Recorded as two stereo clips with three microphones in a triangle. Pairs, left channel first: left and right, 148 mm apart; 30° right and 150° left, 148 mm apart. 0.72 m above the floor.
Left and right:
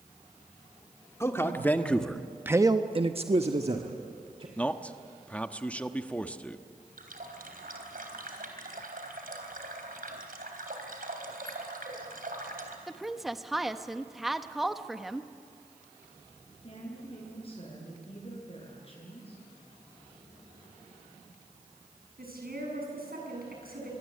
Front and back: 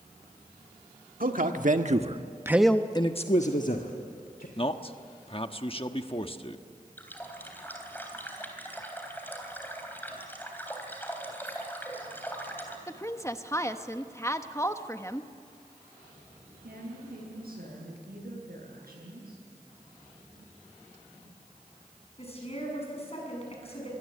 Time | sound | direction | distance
1.2 | a man speaking | 160° left | 1.8 m
4.6 | a man speaking | 10° left | 1.1 m
7.0 | a running tap | 110° right | 3.5 m
12.9 | a woman speaking | 5° right | 0.9 m
16.6 | a woman speaking | 140° left | 9 m
22.2 | a woman speaking | 80° right | 8 m